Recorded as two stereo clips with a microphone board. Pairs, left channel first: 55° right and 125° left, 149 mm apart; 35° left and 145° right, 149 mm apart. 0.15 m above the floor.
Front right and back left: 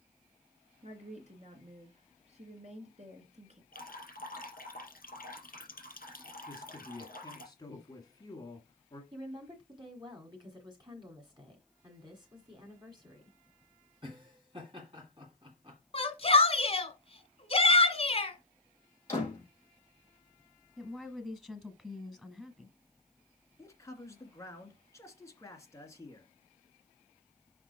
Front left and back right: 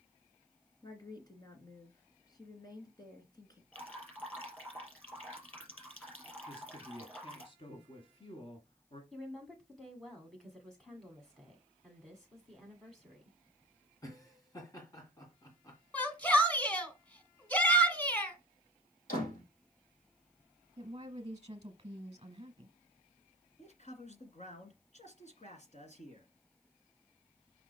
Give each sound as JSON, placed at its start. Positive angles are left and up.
{"t": 0.8, "sound": "a woman speaking", "azimuth_deg": 95, "distance_m": 2.0}
{"t": 3.7, "sound": "dripping", "azimuth_deg": -45, "distance_m": 3.0}
{"t": 6.5, "sound": "a woman speaking", "azimuth_deg": 0, "distance_m": 1.8}
{"t": 9.1, "sound": "a woman speaking", "azimuth_deg": 120, "distance_m": 1.6}
{"t": 14.0, "sound": "laughter", "azimuth_deg": 90, "distance_m": 2.0}
{"t": 15.9, "sound": "a shout", "azimuth_deg": -40, "distance_m": 1.8}
{"t": 19.1, "sound": "a door slam", "azimuth_deg": 15, "distance_m": 5.0}
{"t": 20.8, "sound": "a woman speaking", "azimuth_deg": -155, "distance_m": 1.2}
{"t": 23.6, "sound": "a man speaking", "azimuth_deg": 10, "distance_m": 2.0}